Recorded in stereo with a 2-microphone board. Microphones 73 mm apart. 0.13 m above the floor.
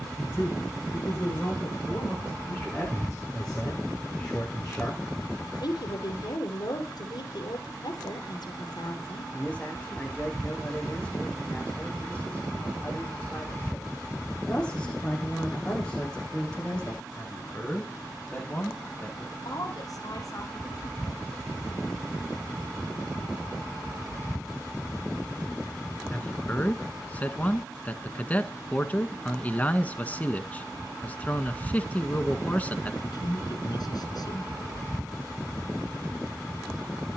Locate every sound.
0.2 s a man speaking: 25° left (ahead or behind), 9 m
2.5 s a man speaking: 10° left (ahead or behind), 9 m
5.4 s a woman speaking: 70° left (ahead or behind), 4.5 m
9.3 s a man speaking: 20° left (ahead or behind), 8.5 m
14.5 s a woman speaking: 15° left (ahead or behind), 8.5 m
17.2 s a man speaking: 25° left (ahead or behind), 10 m
19.4 s a woman speaking: 55° left (ahead or behind), 6.5 m
26.1 s a man speaking: 20° left (ahead or behind), 1.4 m
33.0 s a man speaking: 65° left (ahead or behind), 4 m